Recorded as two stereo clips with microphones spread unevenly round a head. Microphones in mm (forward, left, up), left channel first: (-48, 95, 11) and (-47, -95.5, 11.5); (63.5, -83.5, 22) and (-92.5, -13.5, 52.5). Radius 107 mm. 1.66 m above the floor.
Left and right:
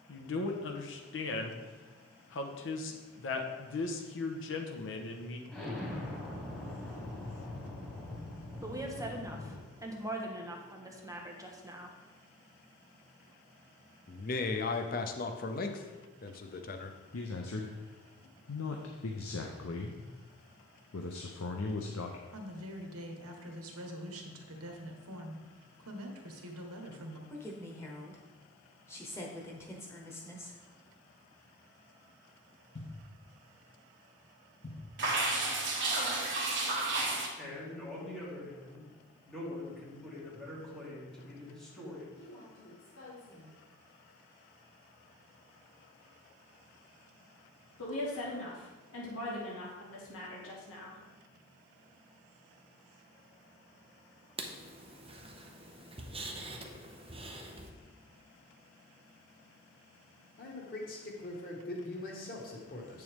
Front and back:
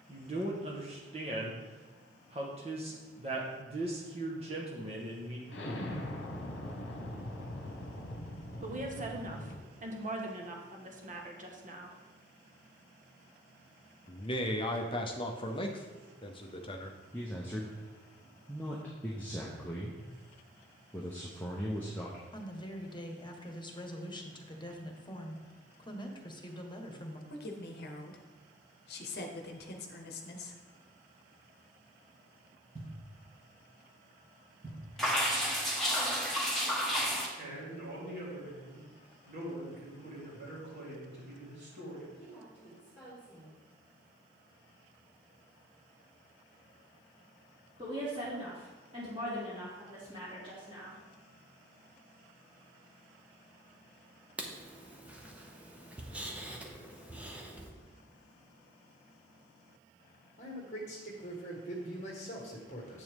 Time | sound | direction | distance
0.1 | a man speaking | 100° left | 1.1 m
5.5 | an explosion | 5° left | 1.1 m
8.6 | a woman speaking | 160° right | 1.4 m
14.1 | a man speaking | 40° left | 0.6 m
17.1 | a man speaking | 60° left | 0.7 m
22.3 | a woman speaking | 90° right | 1.3 m
27.3 | a woman speaking | 10° left | 1.0 m
32.8 | a thud | 115° left | 4 m
35.0 | dripping | 115° right | 1.6 m
37.4 | a man speaking | straight behind | 3.5 m
42.1 | a woman speaking | 65° left | 2.5 m
47.8 | a woman speaking | 90° left | 2 m
54.4 | writing | 135° right | 0.8 m
60.4 | a man speaking | 40° left | 1.4 m